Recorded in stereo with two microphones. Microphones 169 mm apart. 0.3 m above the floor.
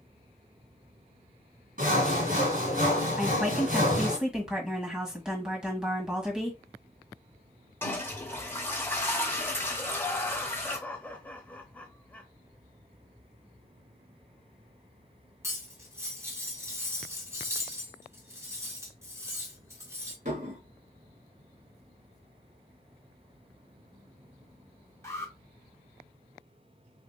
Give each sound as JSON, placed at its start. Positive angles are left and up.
{"t": 1.8, "sound": "sawing", "side_deg": -55, "distance_m": 2.5}
{"t": 3.2, "sound": "a woman speaking", "side_deg": -5, "distance_m": 1.8}
{"t": 7.8, "sound": "a toilet flushing", "side_deg": 15, "distance_m": 1.7}
{"t": 9.8, "sound": "laughter", "side_deg": 10, "distance_m": 0.9}
{"t": 15.4, "sound": "cutlery clinking", "side_deg": -15, "distance_m": 1.5}
{"t": 20.2, "sound": "dishes clattering", "side_deg": -50, "distance_m": 1.9}
{"t": 25.0, "sound": "an alarm", "side_deg": 20, "distance_m": 1.9}